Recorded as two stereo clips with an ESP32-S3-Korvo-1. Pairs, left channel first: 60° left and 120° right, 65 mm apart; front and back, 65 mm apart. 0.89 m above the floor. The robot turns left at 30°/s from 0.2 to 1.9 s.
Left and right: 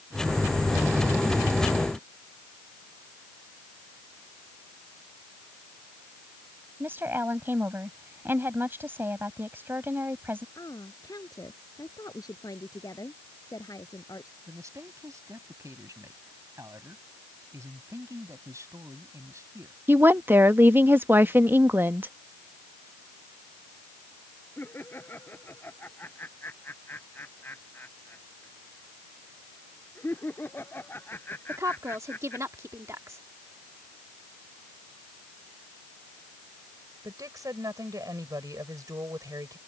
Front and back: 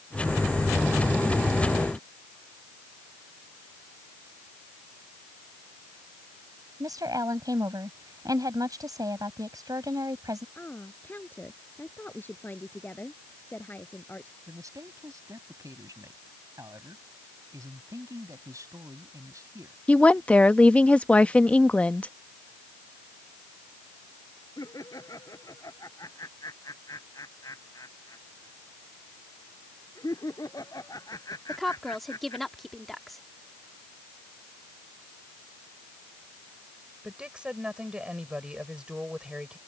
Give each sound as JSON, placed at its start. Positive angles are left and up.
{"t": 6.8, "sound": "a woman speaking", "azimuth_deg": -175}
{"t": 10.6, "sound": "a woman speaking", "azimuth_deg": 60}
{"t": 14.5, "sound": "a man speaking", "azimuth_deg": -155}
{"t": 19.9, "sound": "a woman speaking", "azimuth_deg": -70}
{"t": 24.6, "sound": "laughter", "azimuth_deg": 5}
{"t": 31.5, "sound": "a woman speaking", "azimuth_deg": -85}
{"t": 37.0, "sound": "a woman speaking", "azimuth_deg": -105}